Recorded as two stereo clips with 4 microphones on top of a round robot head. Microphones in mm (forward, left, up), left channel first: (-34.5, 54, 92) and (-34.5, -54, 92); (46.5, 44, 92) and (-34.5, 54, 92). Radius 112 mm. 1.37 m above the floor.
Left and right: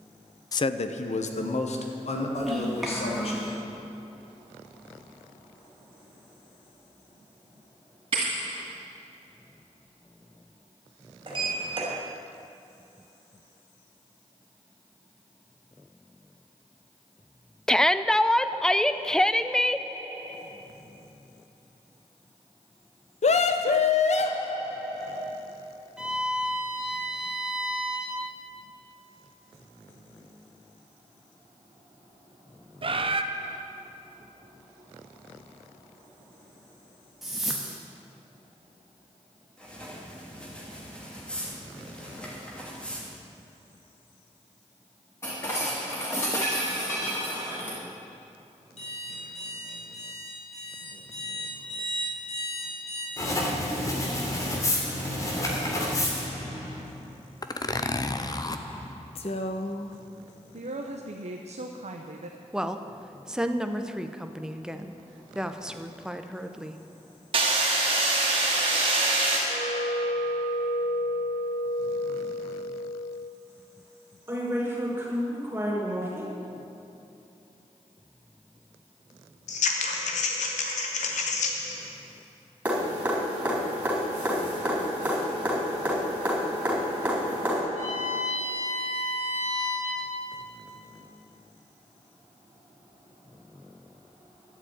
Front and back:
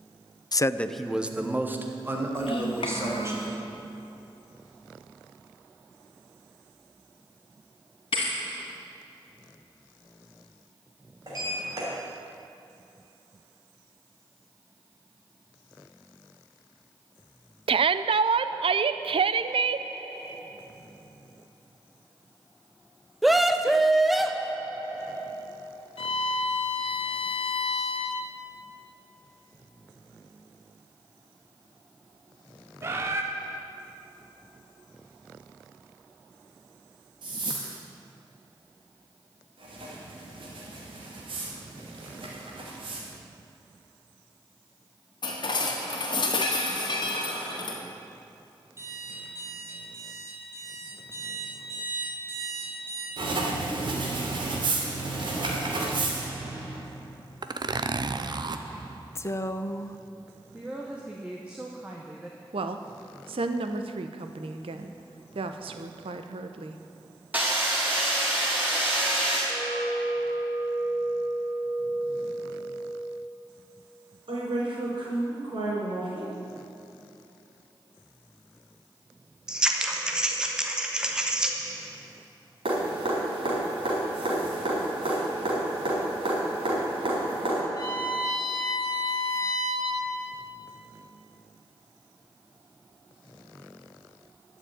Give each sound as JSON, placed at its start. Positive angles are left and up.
{"t": 0.5, "sound": "a man speaking", "azimuth_deg": 35, "distance_m": 0.5}
{"t": 2.4, "sound": "a child speaking", "azimuth_deg": 0, "distance_m": 1.8}
{"t": 8.1, "sound": "a thud", "azimuth_deg": -40, "distance_m": 2.0}
{"t": 11.3, "sound": "a sliding door", "azimuth_deg": -135, "distance_m": 2.5}
{"t": 17.7, "sound": "a shout", "azimuth_deg": 175, "distance_m": 0.5}
{"t": 23.2, "sound": "a scream", "azimuth_deg": 85, "distance_m": 1.1}
{"t": 26.0, "sound": "a violin", "azimuth_deg": -5, "distance_m": 0.6}
{"t": 32.8, "sound": "a bird", "azimuth_deg": -125, "distance_m": 0.9}
{"t": 37.2, "sound": "a whoosh", "azimuth_deg": -175, "distance_m": 0.8}
{"t": 39.6, "sound": "writing", "azimuth_deg": 170, "distance_m": 2.5}
{"t": 45.2, "sound": "dishes clattering", "azimuth_deg": 20, "distance_m": 1.8}
{"t": 48.8, "sound": "an alarm clock", "azimuth_deg": 115, "distance_m": 4.5}
{"t": 53.2, "sound": "writing", "azimuth_deg": 150, "distance_m": 2.5}
{"t": 57.4, "sound": "a zipper", "azimuth_deg": 145, "distance_m": 0.8}
{"t": 59.1, "sound": "a woman speaking", "azimuth_deg": 50, "distance_m": 0.7}
{"t": 60.5, "sound": "a woman speaking", "azimuth_deg": -110, "distance_m": 0.7}
{"t": 62.5, "sound": "a woman speaking", "azimuth_deg": -175, "distance_m": 0.7}
{"t": 67.3, "sound": "hammering", "azimuth_deg": -110, "distance_m": 1.0}
{"t": 69.5, "sound": "a clink", "azimuth_deg": 85, "distance_m": 3.5}
{"t": 74.3, "sound": "a woman speaking", "azimuth_deg": -160, "distance_m": 5.0}
{"t": 79.5, "sound": "scissors", "azimuth_deg": 90, "distance_m": 1.3}
{"t": 82.7, "sound": "dripping", "azimuth_deg": -165, "distance_m": 4.0}
{"t": 87.8, "sound": "a violin", "azimuth_deg": 35, "distance_m": 2.0}